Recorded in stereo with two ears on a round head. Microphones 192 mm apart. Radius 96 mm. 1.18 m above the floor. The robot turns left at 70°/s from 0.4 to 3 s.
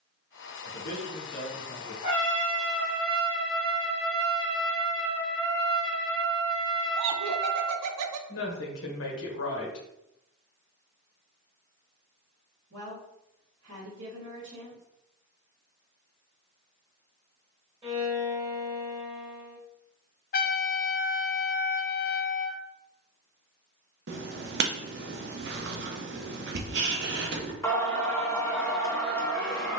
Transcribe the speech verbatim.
Verbindet sich selber kaputt. Nothing can make it right. Well, have you given her a chance?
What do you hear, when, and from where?
0.6 s a man speaking: 105° left, 2 m; by 1.9 s 15° left, 2 m
2.0 s a trumpet: 25° left, 1.9 m; by 7.9 s 40° right, 1.9 m
6.9 s laughter: 85° right, 0.6 m
8.3 s a woman speaking: 65° left (ahead or behind), 1.6 m
12.7 s a woman speaking: 60° right (ahead or behind), 2.5 m
17.8 s a violin: 30° right (ahead or behind), 2.5 m
20.3 s a trumpet: 45° left (ahead or behind), 0.5 m
24.1 s writing: 50° right (ahead or behind), 0.8 m
27.6 s singing: 10° left (ahead or behind), 1.2 m